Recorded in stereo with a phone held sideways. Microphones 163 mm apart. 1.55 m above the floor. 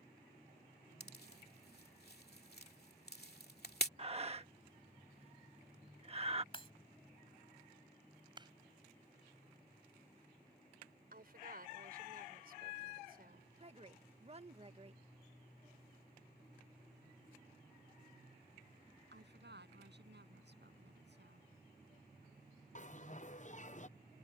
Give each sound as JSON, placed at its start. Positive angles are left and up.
{"t": 1.0, "sound": "a pop", "side_deg": 70}
{"t": 4.0, "sound": "breathing", "side_deg": -35}
{"t": 6.5, "sound": "breaking glass", "side_deg": 30}
{"t": 8.4, "sound": "a clap", "side_deg": -25}
{"t": 11.1, "sound": "a woman speaking", "side_deg": -60}
{"t": 13.6, "sound": "a woman speaking", "side_deg": -35}
{"t": 19.1, "sound": "a woman speaking", "side_deg": -85}
{"t": 22.8, "sound": "a bell", "side_deg": 45}